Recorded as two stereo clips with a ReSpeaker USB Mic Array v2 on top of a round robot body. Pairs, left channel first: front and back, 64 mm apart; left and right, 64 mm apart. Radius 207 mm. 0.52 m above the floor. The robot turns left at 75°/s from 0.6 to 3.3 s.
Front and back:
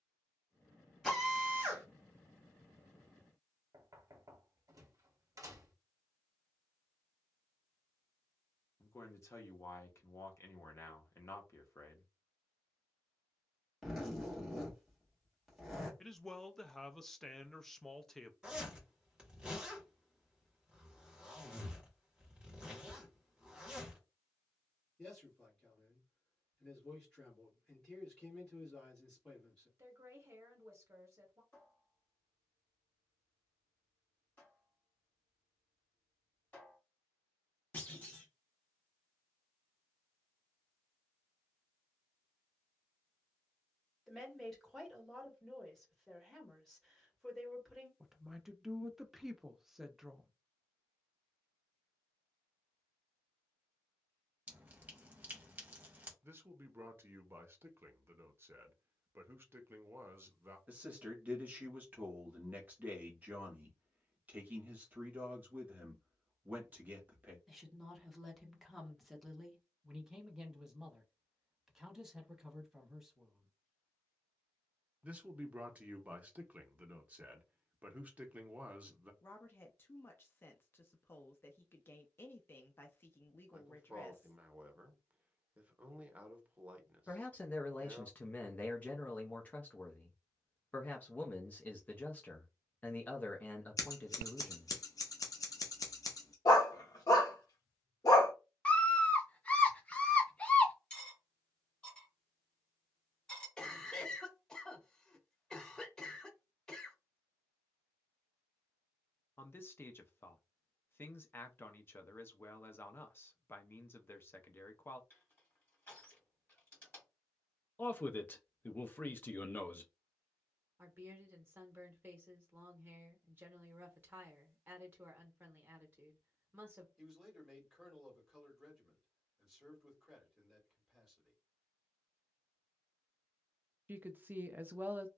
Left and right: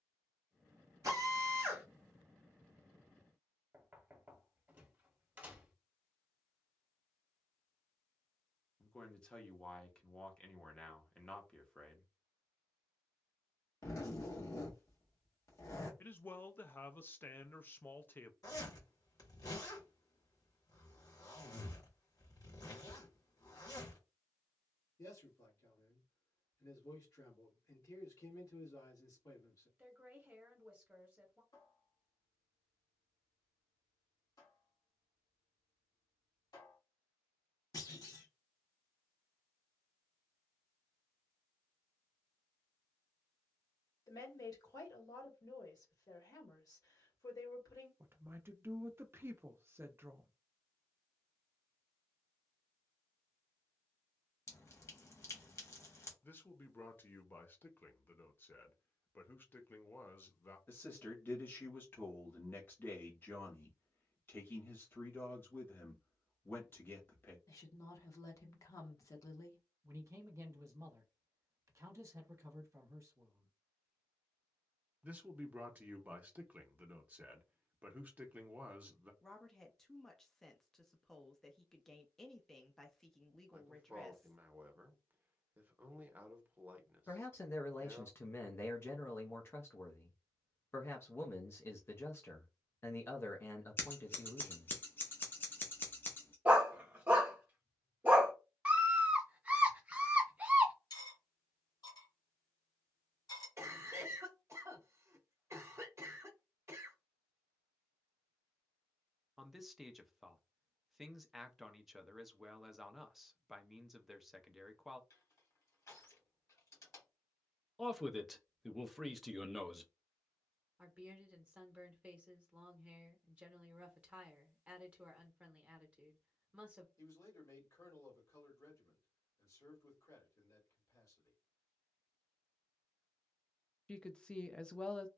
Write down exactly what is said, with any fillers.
I'm going to tell you why I can walk anywhere now and not be afraid. It is well to have a stand or small table. Yes, replied Calhoun, and his voice trembled, and tears came into his eyes in spite of himself. Their gray hair and whiskers at one... The men made quite a lot of noise with their hammers, for they were putting... What am I to do with the people? Said Drone. This will be brought to you by Stickling, the note said. But who Stickling was, that... The sister did as she was told, and next day Johnny, taking his three dogs with him, went to get the pig. I should not have let him come, said Lily. When he came again to his mother, the Countess had recovered from her swoon. This will be brought to you by Stickling, the note said. But who Stickling was, the... Robert had too much sense to suppose that he could gain anything by seeking legal redress. Him, however, if only out of politeness. Perhaps in their relations to men they are generally more trustworthy. Perhaps woman's is the juster, and the other an appointed illusion. On this stage of thought, things act on each other as well as on us by means of their secondary qualities. Off with it. It will freeze to your nose. Our bearded and sunburned faces, long hair, and generally rough attire, added to our unfriendly attitude, must have... He was later made colonel of a colored regiment and served with credit in that capacity. She could see as well as...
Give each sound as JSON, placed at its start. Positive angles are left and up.
{"t": 1.0, "sound": "a drill", "azimuth_deg": -90, "distance_m": 2.0}
{"t": 3.7, "sound": "knocking", "azimuth_deg": -155, "distance_m": 0.9}
{"t": 8.8, "sound": "a man speaking", "azimuth_deg": 20, "distance_m": 1.0}
{"t": 13.8, "sound": "a zipper", "azimuth_deg": 90, "distance_m": 1.8}
{"t": 16.0, "sound": "a man speaking", "azimuth_deg": 80, "distance_m": 0.6}
{"t": 18.4, "sound": "a zipper", "azimuth_deg": 100, "distance_m": 1.9}
{"t": 25.0, "sound": "a man speaking", "azimuth_deg": 80, "distance_m": 1.7}
{"t": 29.8, "sound": "a woman speaking", "azimuth_deg": -155, "distance_m": 1.0}
{"t": 31.5, "sound": "a cupboard door", "azimuth_deg": 70, "distance_m": 1.9}
{"t": 37.7, "sound": "a clunk", "azimuth_deg": 65, "distance_m": 1.3}
{"t": 44.1, "sound": "a woman speaking", "azimuth_deg": 90, "distance_m": 1.8}
{"t": 48.0, "sound": "a woman speaking", "azimuth_deg": -95, "distance_m": 0.7}
{"t": 54.5, "sound": "dripping", "azimuth_deg": 120, "distance_m": 1.3}
{"t": 56.2, "sound": "a man speaking", "azimuth_deg": 140, "distance_m": 0.8}
{"t": 60.7, "sound": "a man speaking", "azimuth_deg": 130, "distance_m": 1.3}
{"t": 67.5, "sound": "a woman speaking", "azimuth_deg": 90, "distance_m": 1.2}
{"t": 69.8, "sound": "a man speaking", "azimuth_deg": -100, "distance_m": 1.0}
{"t": 75.0, "sound": "a man speaking", "azimuth_deg": -130, "distance_m": 0.9}
{"t": 79.2, "sound": "a woman speaking", "azimuth_deg": 10, "distance_m": 0.9}
{"t": 83.5, "sound": "a man speaking", "azimuth_deg": -130, "distance_m": 1.0}
{"t": 87.1, "sound": "a man speaking", "azimuth_deg": 55, "distance_m": 0.8}
{"t": 93.8, "sound": "scissors", "azimuth_deg": 30, "distance_m": 0.5}
{"t": 96.5, "sound": "a dog barking", "azimuth_deg": -25, "distance_m": 0.8}
{"t": 98.7, "sound": "a scream", "azimuth_deg": -45, "distance_m": 1.1}
{"t": 100.9, "sound": "cutlery clinking", "azimuth_deg": 75, "distance_m": 1.1}
{"t": 103.6, "sound": "a cough", "azimuth_deg": -70, "distance_m": 0.9}
{"t": 109.4, "sound": "a man speaking", "azimuth_deg": -5, "distance_m": 0.8}
{"t": 115.1, "sound": "crushing", "azimuth_deg": 60, "distance_m": 2.0}
{"t": 117.8, "sound": "a man speaking", "azimuth_deg": -5, "distance_m": 0.7}
{"t": 120.8, "sound": "a woman speaking", "azimuth_deg": -145, "distance_m": 1.0}
{"t": 127.0, "sound": "a man speaking", "azimuth_deg": 90, "distance_m": 2.0}
{"t": 133.9, "sound": "a woman speaking", "azimuth_deg": 155, "distance_m": 0.6}